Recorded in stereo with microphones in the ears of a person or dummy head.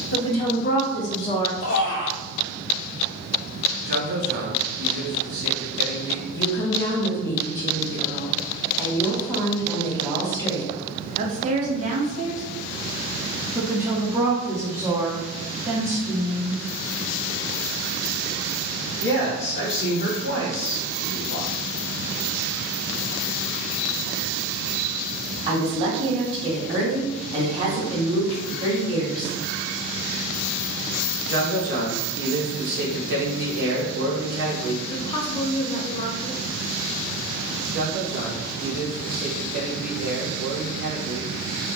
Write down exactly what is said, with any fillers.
Up until the broth is absorbed. You come down with me, Jimmy girl, and you'll find I make all straight. Upstairs and downstairs? Up until the broth is absorbed, then steam. Yes, I've seen her twice. I was lucky enough to get it early, and it hasn't been moved for thirty years. John Valjean, even for the sake of getting the air more mechanically. Impossible to move that remarkable. John Valjean, even for the sake of getting the air more mechanically.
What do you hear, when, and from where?
0.1 s a woman speaking: 60° left (ahead or behind), 1.1 m; by 1.5 s 20° left (ahead or behind), 0.6 m
1.6 s a man speaking: 70° left (ahead or behind), 0.7 m
3.9 s a man speaking: 60° right (ahead or behind), 0.7 m
6.3 s a woman speaking: 15° left (ahead or behind), 0.7 m
11.2 s a woman speaking: 40° right (ahead or behind), 0.7 m
13.6 s a woman speaking: 15° right (ahead or behind), 0.6 m
19.0 s a man speaking: 65° left (ahead or behind), 1.4 m
25.5 s a woman speaking: 30° right (ahead or behind), 1.2 m
31.3 s a man speaking: 65° right (ahead or behind), 1.3 m
34.8 s a woman speaking: 30° left (ahead or behind), 0.6 m
37.7 s a man speaking: 55° right (ahead or behind), 0.6 m